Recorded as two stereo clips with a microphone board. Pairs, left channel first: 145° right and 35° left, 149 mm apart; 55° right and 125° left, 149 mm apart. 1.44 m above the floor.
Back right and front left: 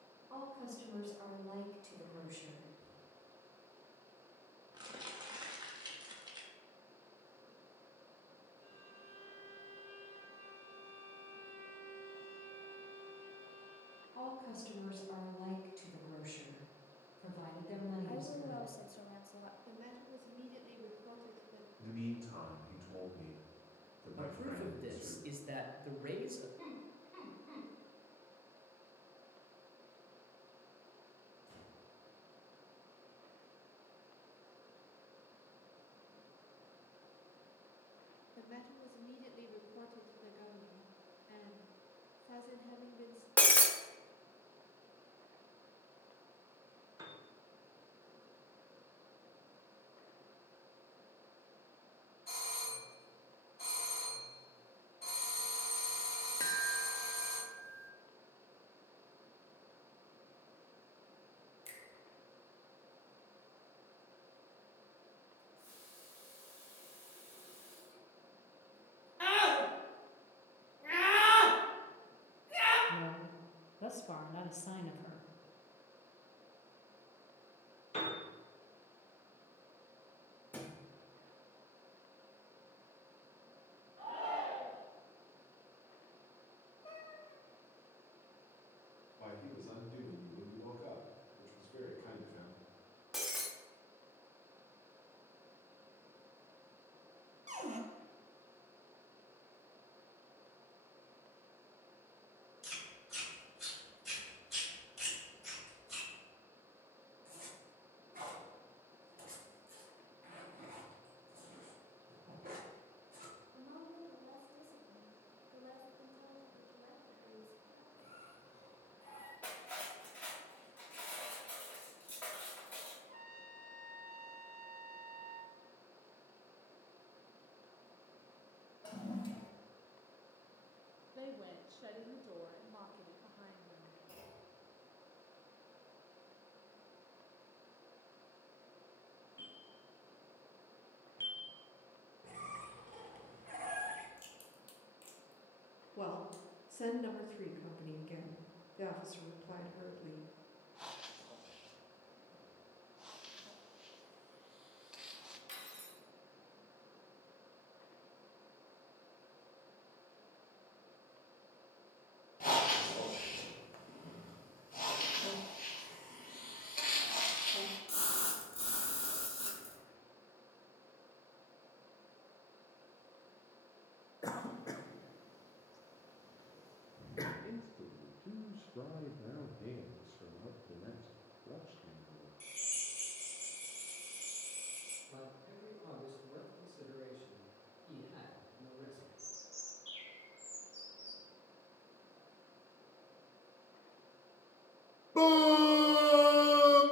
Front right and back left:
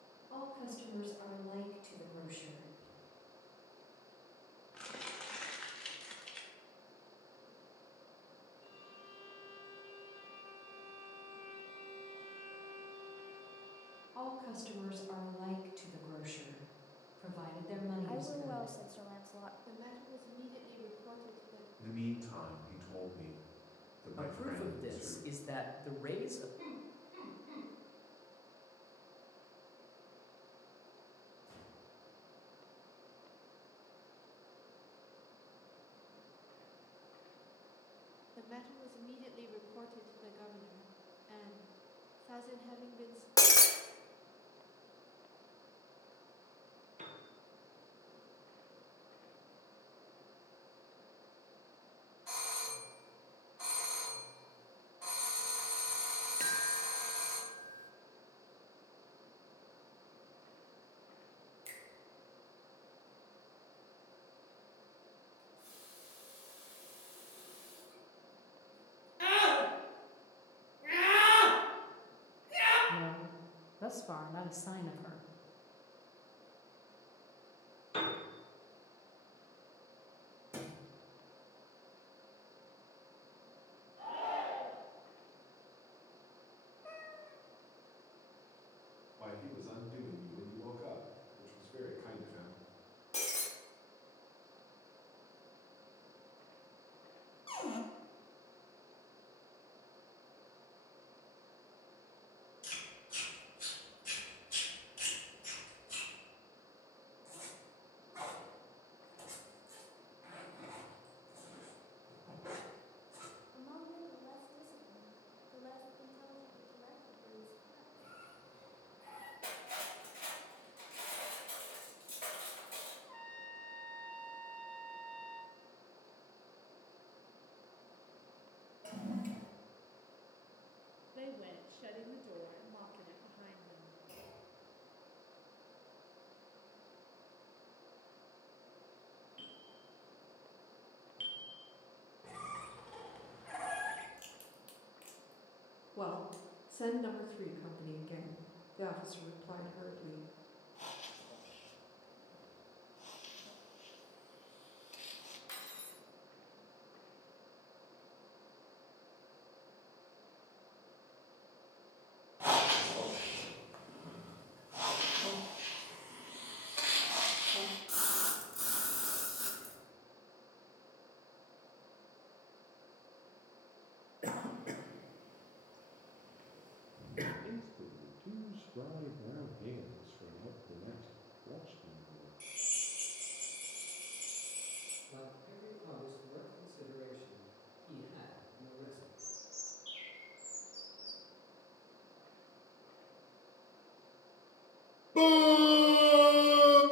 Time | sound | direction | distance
0.3 | a woman speaking | 30° right | 2.5 m
2.8 | crumpling | 25° left | 0.9 m
8.6 | a violin | 75° left | 1.9 m
14.2 | a woman speaking | 150° right | 1.8 m
18.1 | a woman speaking | 140° right | 0.6 m
19.7 | a woman speaking | 65° left | 0.7 m
21.8 | a man speaking | 40° left | 2.5 m
24.2 | a man speaking | 15° left | 0.7 m
26.6 | laughter | 135° left | 2.5 m
31.5 | a gunshot | straight ahead | 2.0 m
38.4 | a woman speaking | 145° right | 0.7 m
43.4 | breaking glass | 80° right | 0.5 m
47.0 | a piano | 100° left | 0.8 m
52.3 | a doorbell | 150° right | 2.5 m
56.4 | a chime | 145° left | 0.5 m
61.6 | a finger snap | 170° left | 1.0 m
65.4 | a running tap | 40° left | 3 m
69.2 | a scream | 65° right | 1.7 m
72.9 | a woman speaking | 120° right | 0.7 m
77.9 | a piano | 105° right | 1.5 m
80.5 | a thud | 160° left | 1.1 m
84.0 | a shout | 85° left | 1.0 m
86.8 | a cat meowing | 125° right | 0.7 m
89.2 | a man speaking | 160° right | 1.9 m
93.1 | breaking glass | 55° right | 1.2 m
97.5 | a cupboard door | straight ahead | 0.7 m
102.6 | chewing | 55° right | 3 m
107.2 | a zipper | 55° left | 1.3 m
113.5 | a woman speaking | 20° left | 1.2 m
118.0 | a squeak | 110° right | 2.5 m
119.4 | cutlery clinking | 135° left | 1.9 m
123.0 | a trumpet | 25° left | 0.6 m
128.8 | a toilet flushing | 155° left | 0.8 m
131.2 | a woman speaking | 100° left | 0.6 m
134.1 | a clunk | 20° right | 1.5 m
139.4 | a bell | 105° left | 0.7 m
142.2 | a squeak | 30° left | 0.7 m
144.2 | a crack | 160° right | 1.0 m
146.0 | a woman speaking | 115° right | 1.0 m
150.8 | breathing | 50° right | 0.5 m
155.5 | cutlery clinking | 10° left | 1.2 m
162.4 | breathing | 160° right | 0.9 m
167.9 | a splash | 150° right | 1.0 m
174.2 | a cough | 150° left | 0.6 m
177.4 | a man speaking | 145° left | 0.5 m
182.4 | a drill | 70° right | 1.3 m
185.1 | a man speaking | 95° left | 2.5 m
189.2 | a bird | 80° left | 1.3 m
195.2 | a scream | 75° right | 0.6 m